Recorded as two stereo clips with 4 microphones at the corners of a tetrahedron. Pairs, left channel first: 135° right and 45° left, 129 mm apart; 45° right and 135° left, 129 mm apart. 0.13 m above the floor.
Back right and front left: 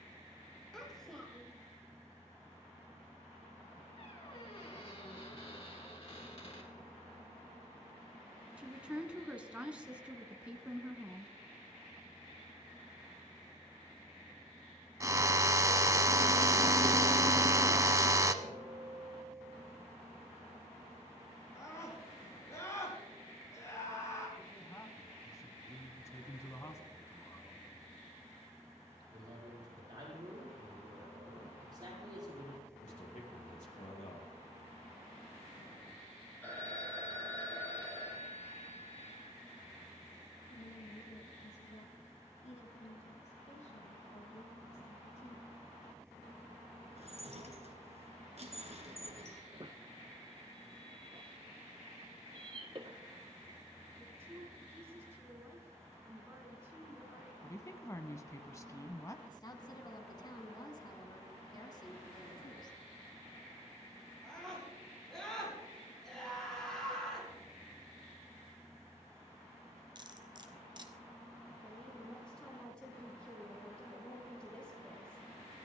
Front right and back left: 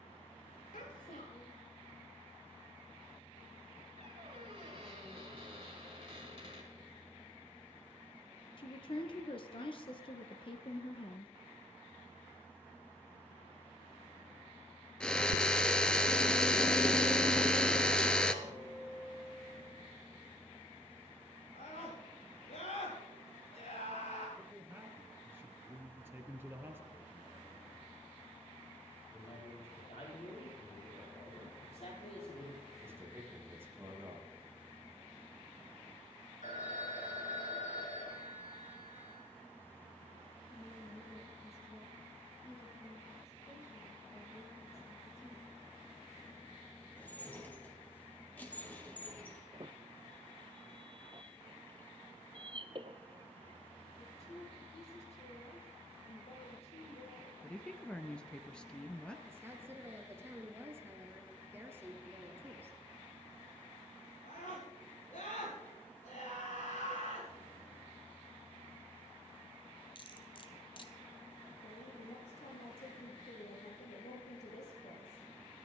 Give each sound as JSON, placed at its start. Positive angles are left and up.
{"t": 0.7, "sound": "a child speaking", "azimuth_deg": -50, "distance_m": 4.0}
{"t": 4.0, "sound": "a squeak", "azimuth_deg": -175, "distance_m": 7.0}
{"t": 8.6, "sound": "a woman speaking", "azimuth_deg": -30, "distance_m": 1.5}
{"t": 15.0, "sound": "a drill", "azimuth_deg": 30, "distance_m": 1.0}
{"t": 18.4, "sound": "a guitar", "azimuth_deg": 25, "distance_m": 8.0}
{"t": 21.6, "sound": "a scream", "azimuth_deg": -70, "distance_m": 7.0}
{"t": 24.4, "sound": "a man speaking", "azimuth_deg": -175, "distance_m": 1.8}
{"t": 29.1, "sound": "a man speaking", "azimuth_deg": -10, "distance_m": 8.0}
{"t": 32.8, "sound": "a man speaking", "azimuth_deg": -155, "distance_m": 4.5}
{"t": 36.4, "sound": "a phone ringing", "azimuth_deg": -60, "distance_m": 4.0}
{"t": 40.5, "sound": "a woman speaking", "azimuth_deg": -110, "distance_m": 7.0}
{"t": 47.0, "sound": "dishes clattering", "azimuth_deg": 30, "distance_m": 1.8}
{"t": 49.5, "sound": "a squeak", "azimuth_deg": 95, "distance_m": 0.8}
{"t": 54.0, "sound": "a woman speaking", "azimuth_deg": -20, "distance_m": 3.0}
{"t": 57.4, "sound": "a woman speaking", "azimuth_deg": -115, "distance_m": 1.1}
{"t": 59.3, "sound": "a woman speaking", "azimuth_deg": -165, "distance_m": 1.7}
{"t": 64.2, "sound": "a scream", "azimuth_deg": -50, "distance_m": 8.0}
{"t": 70.0, "sound": "cutlery clinking", "azimuth_deg": -5, "distance_m": 1.2}
{"t": 71.6, "sound": "a woman speaking", "azimuth_deg": -50, "distance_m": 6.5}